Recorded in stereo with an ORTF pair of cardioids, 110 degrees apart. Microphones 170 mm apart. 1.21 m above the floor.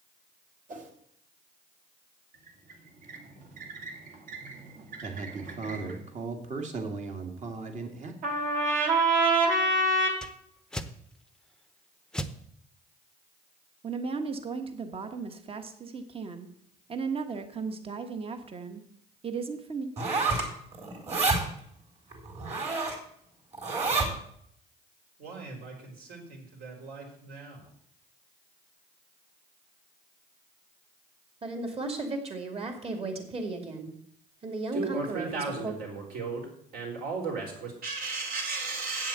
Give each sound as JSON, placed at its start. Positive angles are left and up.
{"t": 0.7, "sound": "a whoosh", "azimuth_deg": -50, "distance_m": 2.5}
{"t": 2.3, "sound": "a squeak", "azimuth_deg": -50, "distance_m": 2.0}
{"t": 5.0, "sound": "a man speaking", "azimuth_deg": -45, "distance_m": 2.0}
{"t": 8.2, "sound": "a trumpet", "azimuth_deg": -55, "distance_m": 3.5}
{"t": 10.2, "sound": "a whoosh", "azimuth_deg": 5, "distance_m": 0.8}
{"t": 13.8, "sound": "a woman speaking", "azimuth_deg": -35, "distance_m": 1.3}
{"t": 20.0, "sound": "a zipper", "azimuth_deg": -40, "distance_m": 4.0}
{"t": 25.2, "sound": "a man speaking", "azimuth_deg": -65, "distance_m": 4.5}
{"t": 31.4, "sound": "a woman speaking", "azimuth_deg": -35, "distance_m": 2.5}
{"t": 34.7, "sound": "a man speaking", "azimuth_deg": -65, "distance_m": 4.0}
{"t": 37.8, "sound": "cutlery clinking", "azimuth_deg": -60, "distance_m": 2.5}